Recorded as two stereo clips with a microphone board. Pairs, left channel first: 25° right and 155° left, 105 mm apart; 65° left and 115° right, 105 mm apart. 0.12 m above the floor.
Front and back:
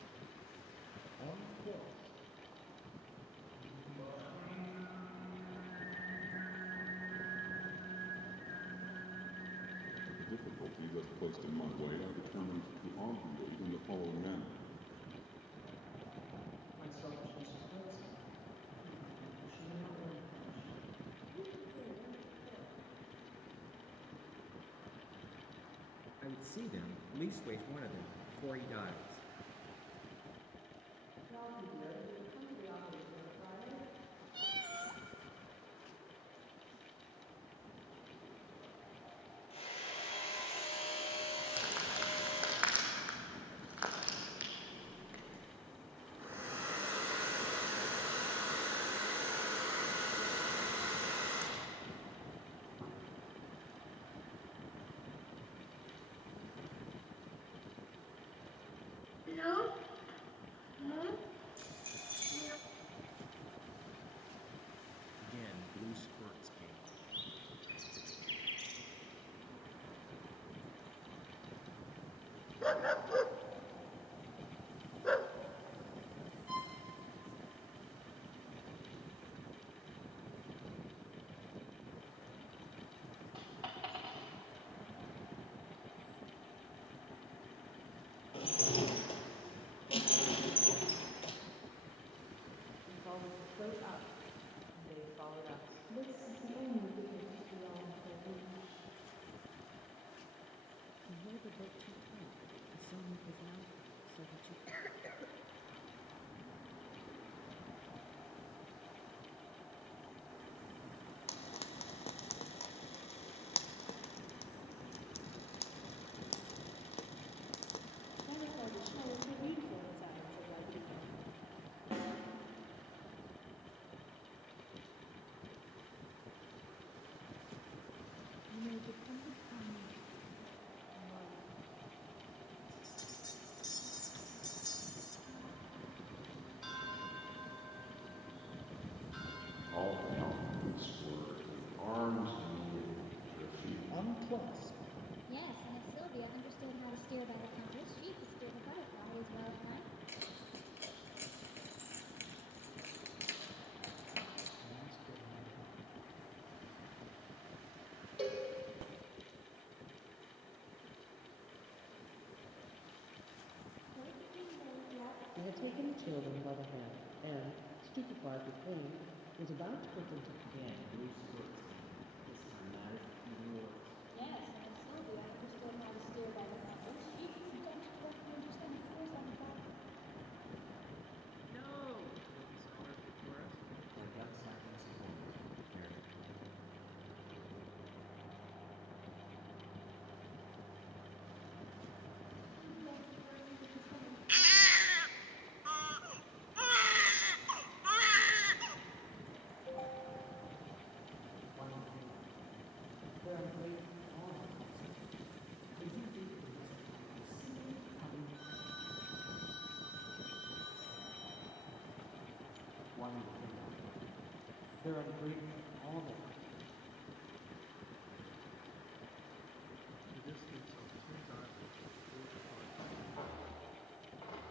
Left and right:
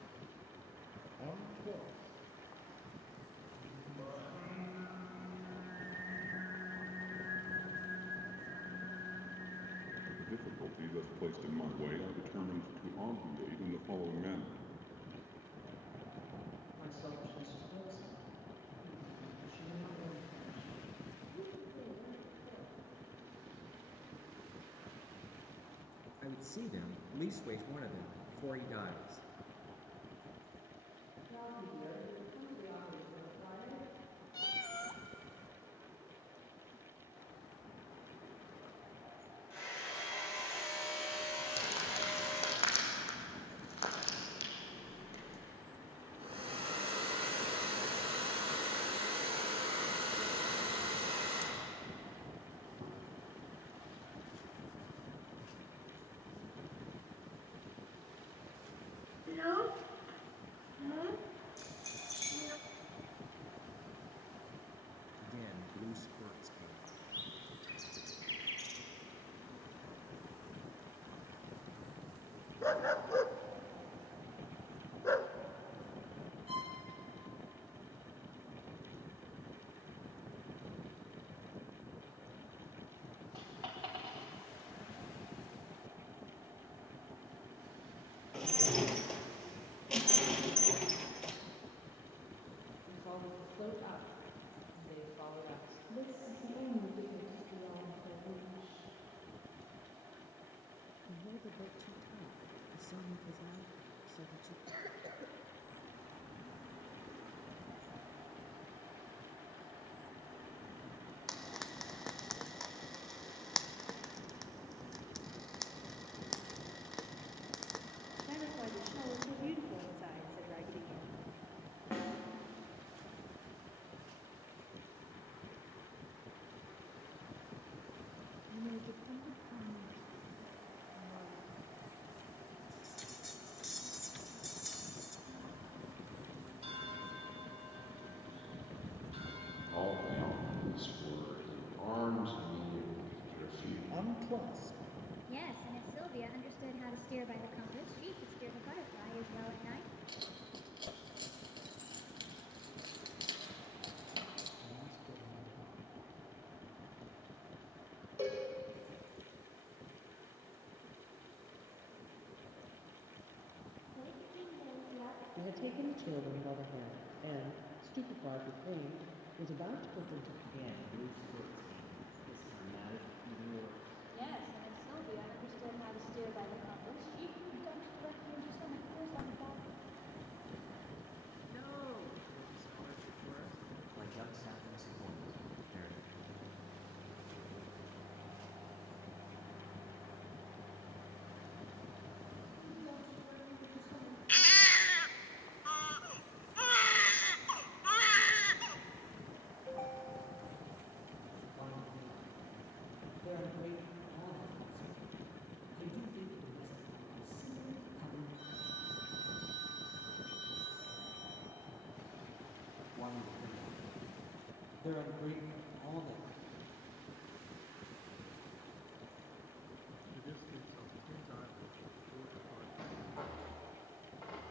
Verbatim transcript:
Difficulty that's placed in my way are determined to obviate in the following manner. I would see them, leastways one of them, before he dies. Again, blue squirts came. All elements were in arm's length of your feet. Unclasped. Yes, and if Sylvia understood how to steer by the compass, she could steer the butterfly as well at night. They had taken the children by the hand, and, stupefied with pain, was about to put them to again. Blue squirts came, this time louder, even worse. Yes, and if Sylvia understood how to steer by the compass, she could suggest direct the interstellar course on the bottom. No! Was the scholarship for us? Our dead silence support. Very good. There are great almonds. The distance of King's Island is short apart.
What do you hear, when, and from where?
1.2 s a man speaking: 5° right, 2 m
3.6 s singing: 165° left, 7.5 m
10.2 s a man speaking: 50° right, 2 m
16.8 s a woman speaking: 45° left, 6.5 m
21.3 s a woman speaking: 85° left, 4 m
26.2 s a man speaking: 30° left, 1.7 m
31.3 s a woman speaking: 85° left, 6 m
34.3 s a cat meowing: 115° left, 0.9 m
39.5 s hammering: straight ahead, 3.5 m
41.6 s crumpling: 80° left, 3.5 m
46.2 s a hair dryer: 135° right, 4.5 m
52.8 s a gunshot: 130° right, 4 m
59.3 s a child speaking: 85° right, 0.7 m
61.6 s keys jangling: 125° left, 4 m
65.2 s a man speaking: 100° right, 1.4 m
66.9 s a bird: 20° left, 2.5 m
72.6 s a dog barking: 50° left, 0.7 m
76.5 s a violin: 130° right, 2.5 m
83.3 s a dropped coin: 160° right, 5 m
88.3 s dishes clattering: 15° right, 2.0 m
92.9 s a woman speaking: 85° left, 4 m
95.9 s a woman speaking: 90° left, 4 m
101.1 s a woman speaking: 45° left, 1.3 m
104.7 s a cough: 95° right, 2.5 m
111.3 s frying: 20° right, 0.7 m
118.3 s a woman speaking: 40° right, 3 m
121.9 s a snare drum: 135° left, 8 m
128.5 s a woman speaking: 90° right, 1.3 m
132.7 s a bell: 25° right, 1.6 m
135.3 s a bell: 120° right, 3.5 m
139.7 s a man speaking: 85° left, 5 m
143.9 s a man speaking: 65° right, 2 m
145.3 s a woman speaking: straight ahead, 2 m
150.1 s keys jangling: 140° right, 1.2 m
154.6 s a man speaking: 5° left, 3 m
158.2 s a cowbell: straight behind, 4 m
163.9 s a woman speaking: 55° left, 3.5 m
165.4 s a woman speaking: 160° right, 3 m
170.4 s a man speaking: 135° left, 3 m
174.1 s a woman speaking: 10° right, 4 m
177.4 s a woman speaking: 5° right, 3.5 m
181.5 s a man speaking: 45° left, 1.4 m
183.9 s a man speaking: 155° left, 5 m
186.0 s a microwave: 105° left, 8.5 m
192.6 s a woman speaking: 90° left, 8.5 m
194.3 s a baby crying: 110° left, 0.5 m
199.7 s a ringtone: straight ahead, 1.6 m
201.5 s a man speaking: 80° left, 5 m
208.3 s a phone ringing: 65° left, 6.5 m
213.0 s a man speaking: 50° left, 3.5 m
220.1 s a man speaking: 30° left, 1.4 m
222.8 s a rattle: 25° left, 8 m